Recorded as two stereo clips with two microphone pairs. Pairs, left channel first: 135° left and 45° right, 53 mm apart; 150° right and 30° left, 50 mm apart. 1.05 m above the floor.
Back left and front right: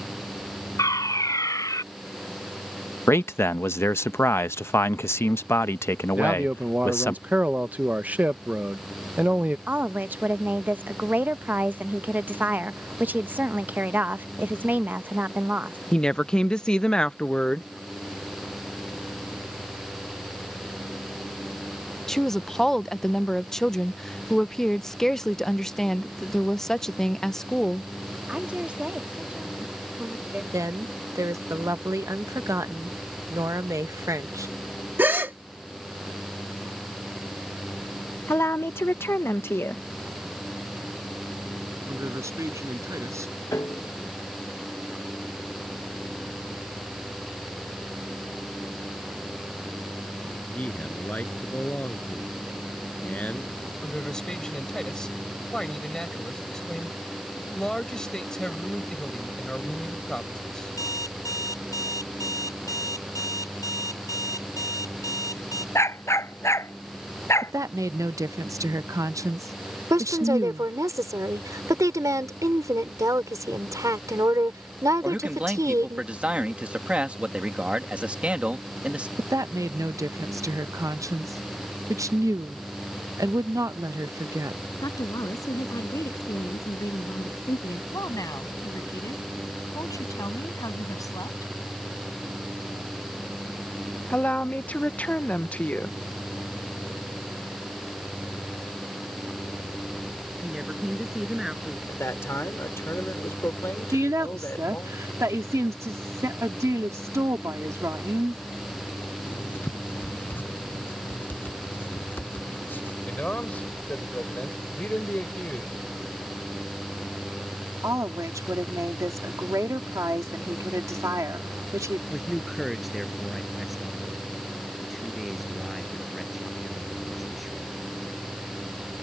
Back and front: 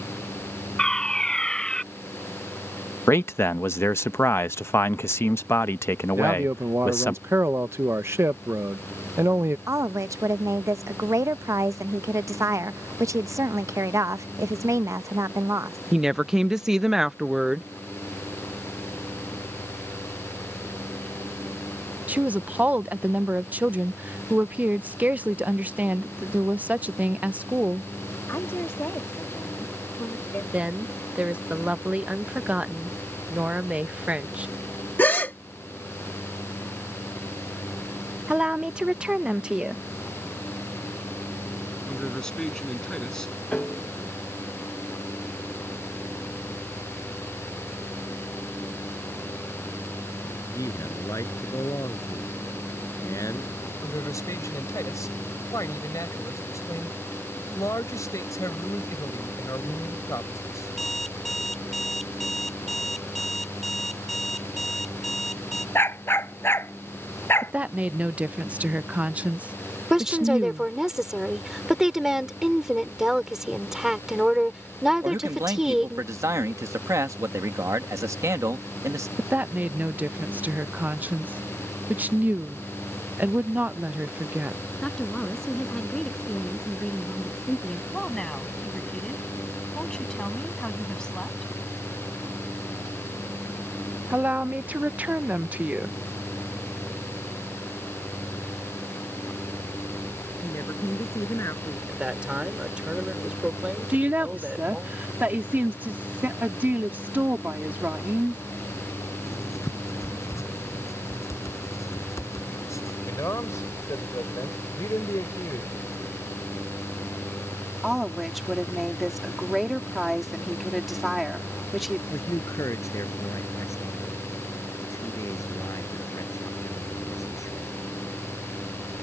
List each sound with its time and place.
0.8 s a fire alarm: 135° left
3.1 s a man speaking: straight behind
6.2 s a man speaking: 15° left
9.7 s a woman speaking: 15° left
15.9 s a woman speaking: 90° left
22.1 s a woman speaking: 60° left
28.3 s a woman speaking: 110° right
30.5 s a woman speaking: 35° right
35.0 s a gasp: 95° right
38.3 s a woman speaking: 100° left
41.9 s a man speaking: 70° right
43.5 s a piano: 145° left
50.2 s a man speaking: 160° right
53.8 s a man speaking: 145° right
60.7 s an alarm clock: 125° left
65.8 s a dog barking: 170° left
67.4 s a woman speaking: 35° right
69.9 s a woman speaking: 50° right
75.0 s a man speaking: 25° left
79.2 s a woman speaking: 30° right
84.8 s a woman speaking: 135° left
87.9 s a woman speaking: 135° left
94.1 s a woman speaking: 80° left
100.4 s a woman speaking: 125° right
101.9 s a man speaking: 100° left
103.9 s a woman speaking: 20° right
109.2 s writing: 170° right
113.0 s a man speaking: 160° right
117.8 s a woman speaking: 55° right
122.1 s a man speaking: 130° right